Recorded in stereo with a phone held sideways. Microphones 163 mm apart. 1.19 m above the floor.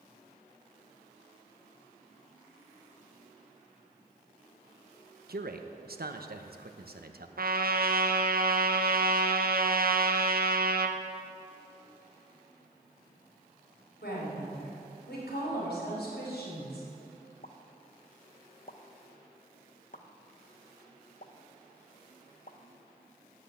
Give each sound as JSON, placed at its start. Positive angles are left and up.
{"t": 5.3, "sound": "a man speaking", "side_deg": -70, "distance_m": 1.0}
{"t": 7.4, "sound": "a trumpet", "side_deg": -65, "distance_m": 0.8}
{"t": 14.0, "sound": "a woman speaking", "side_deg": 90, "distance_m": 5.0}
{"t": 17.4, "sound": "a pop", "side_deg": 60, "distance_m": 0.8}